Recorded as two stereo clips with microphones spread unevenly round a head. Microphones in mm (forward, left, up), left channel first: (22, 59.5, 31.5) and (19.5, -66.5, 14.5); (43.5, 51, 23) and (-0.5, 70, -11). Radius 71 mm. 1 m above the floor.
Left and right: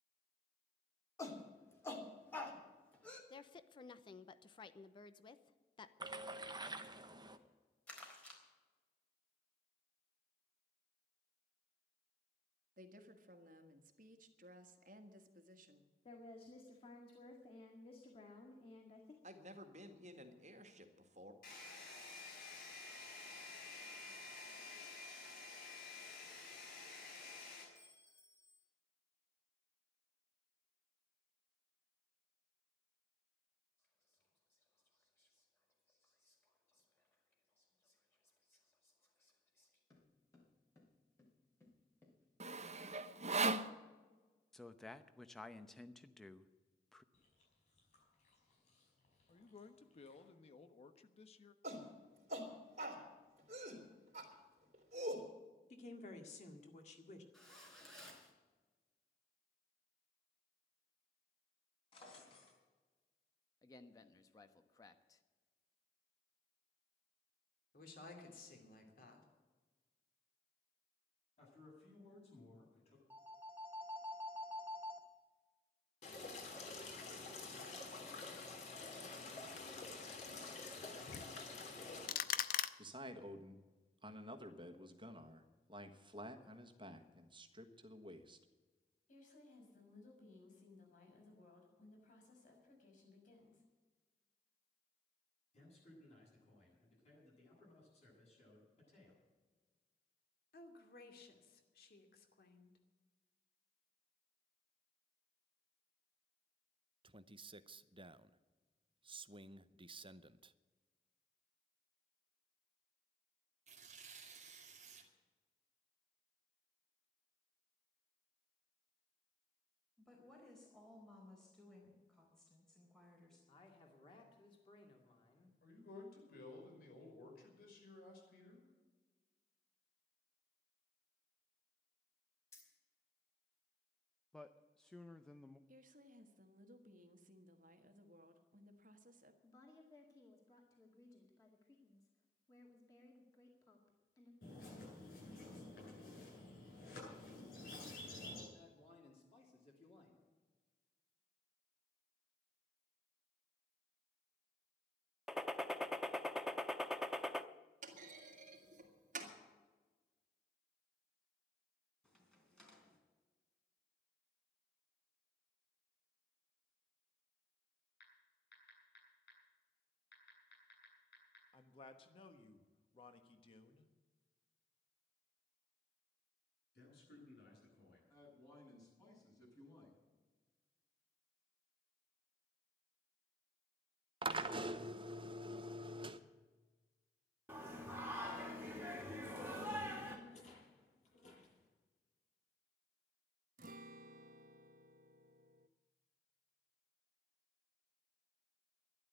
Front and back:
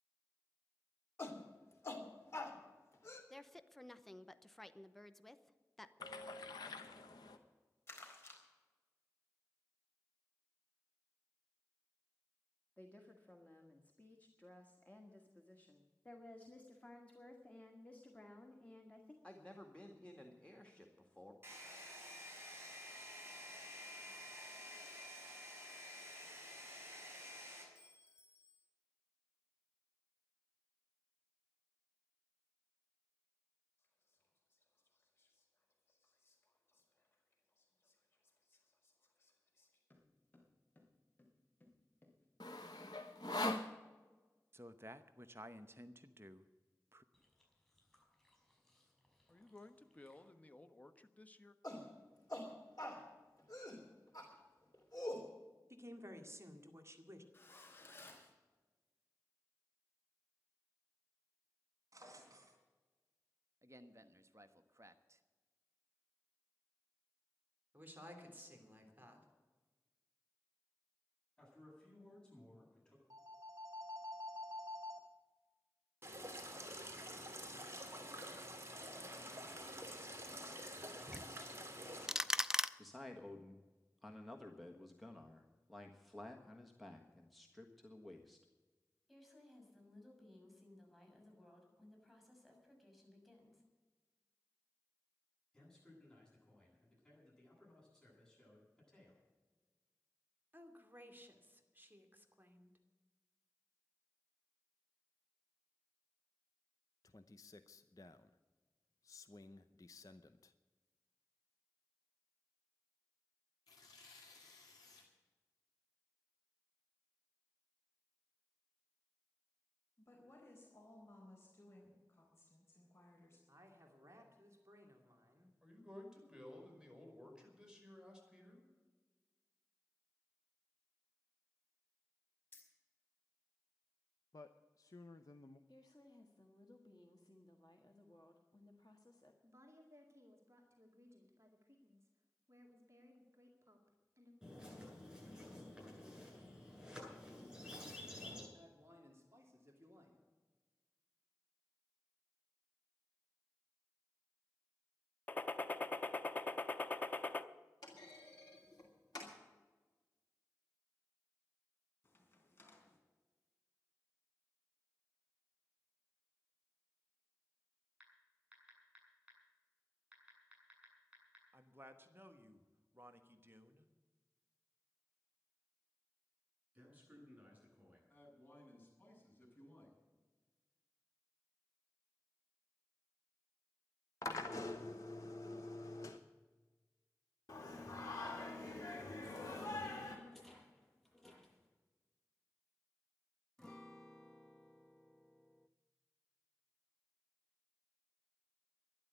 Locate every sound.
1.2 s a shout: 20° left, 3 m; by 3.2 s 5° left, 4 m
3.3 s a woman speaking: 125° left, 0.8 m
6.0 s a splash: 50° right, 1.1 m
7.9 s crumpling: 10° left, 4 m
12.8 s a woman speaking: 105° right, 1.7 m
16.1 s a woman speaking: 40° left, 1.9 m
19.2 s a man speaking: 115° right, 1.9 m
21.4 s a hair dryer: 115° left, 5.5 m
27.8 s a clink: 20° left, 3.5 m
33.8 s whispering: 15° left, 6 m
39.9 s footsteps: 25° left, 7 m; by 43.0 s 15° left, 4 m
42.4 s sawing: 75° right, 0.8 m
44.5 s a man speaking: straight behind, 0.8 m
47.1 s chewing: 55° left, 5.5 m
49.3 s a man speaking: 45° left, 1.2 m
51.6 s a shout: 60° right, 3.5 m
55.7 s a woman speaking: 135° left, 2 m
57.3 s a zipper: 5° left, 3.5 m
61.9 s a drawer: 140° left, 3.5 m
63.6 s a man speaking: 155° left, 1.0 m
67.7 s a woman speaking: 115° left, 3.5 m
71.4 s a man speaking: 50° left, 9 m
73.1 s a phone ringing: 170° right, 1.2 m
76.0 s dripping: 130° left, 3 m
81.1 s ticking: 75° left, 0.7 m
82.8 s a man speaking: 135° right, 1.4 m
89.1 s a woman speaking: 65° left, 6.5 m
95.5 s a man speaking: 50° left, 9 m
100.5 s a woman speaking: 110° left, 2.5 m
107.0 s a man speaking: 85° right, 0.7 m
113.7 s tearing paper: 65° right, 2 m
120.0 s a woman speaking: 5° left, 4 m
123.5 s a man speaking: 145° left, 2.5 m
125.6 s a man speaking: 85° left, 5.5 m
132.5 s keys jangling: 20° left, 4.5 m
134.3 s a man speaking: straight ahead, 0.8 m
135.7 s a woman speaking: 85° right, 1.5 m
139.4 s a woman speaking: 160° left, 2 m
144.4 s a bird: 80° left, 10 m
148.5 s a man speaking: 140° left, 3 m
155.3 s a gunshot: straight ahead, 0.7 m
157.8 s a clunk: 75° right, 2.5 m
162.0 s a crack: 5° left, 4 m
168.0 s typing on a keyboard: 95° left, 6.5 m
171.5 s a man speaking: 145° left, 1.4 m
176.8 s a man speaking: 100° left, 9.5 m
178.1 s a man speaking: 25° left, 7.5 m
184.2 s a drill: 90° right, 0.9 m
187.5 s singing: 15° right, 3.5 m
190.3 s a rattle: 60° left, 9 m
193.6 s a guitar: 115° right, 0.7 m